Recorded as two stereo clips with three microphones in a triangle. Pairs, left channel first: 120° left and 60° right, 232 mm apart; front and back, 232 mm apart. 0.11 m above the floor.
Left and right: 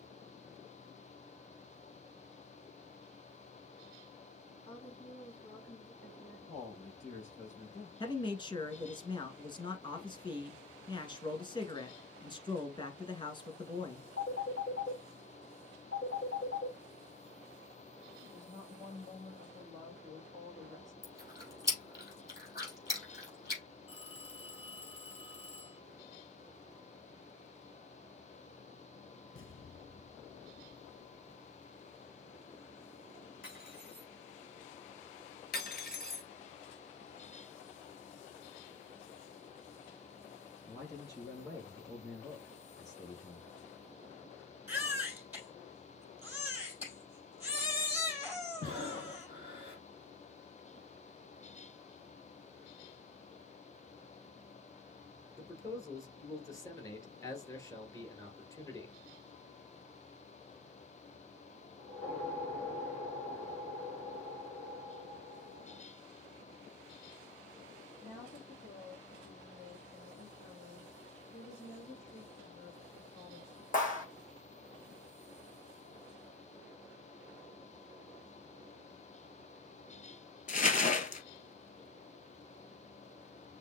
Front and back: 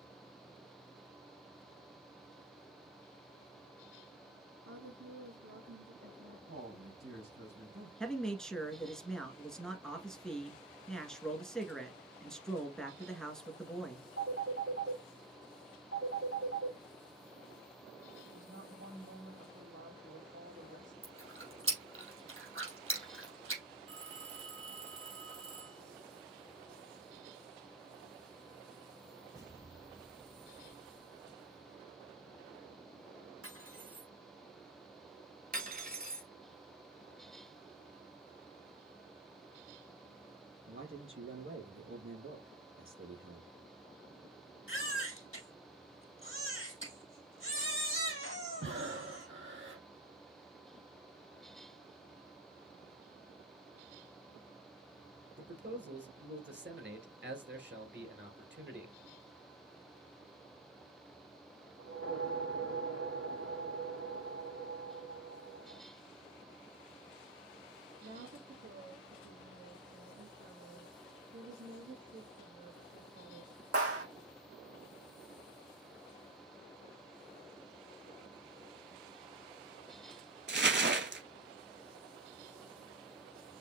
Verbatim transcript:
Having made sure that his mouth was not off his feet, Nash rolled a cigarette and strolled back to the house with the boy. Why didn't you run away? The old man looked, asked Lady Helen. The proposals will disseminate as there shall be an opportunity.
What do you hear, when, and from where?
4.7 s a woman speaking: 170° right, 4.5 m
6.5 s a man speaking: straight behind, 4 m
8.0 s a man speaking: 85° left, 1.1 m
14.2 s a phone ringing: 160° left, 3.5 m
18.3 s a woman speaking: straight behind, 4 m
21.0 s chewing: 160° left, 3.5 m
23.9 s a phone ringing: straight behind, 1.9 m
29.4 s an explosion: 105° left, 1.5 m
33.4 s cutlery clinking: 170° left, 4.5 m
35.5 s cutlery clinking: 145° left, 1.0 m
40.7 s a man speaking: 165° right, 3.5 m
44.7 s a baby crying: 25° left, 2.0 m
48.6 s breathing: 155° left, 2.5 m
55.4 s a man speaking: 170° right, 1.7 m
61.8 s a whoosh: 170° right, 4 m
68.0 s a woman speaking: 170° right, 3 m
73.7 s a clap: 175° left, 4 m
80.5 s crumpling: 165° left, 0.6 m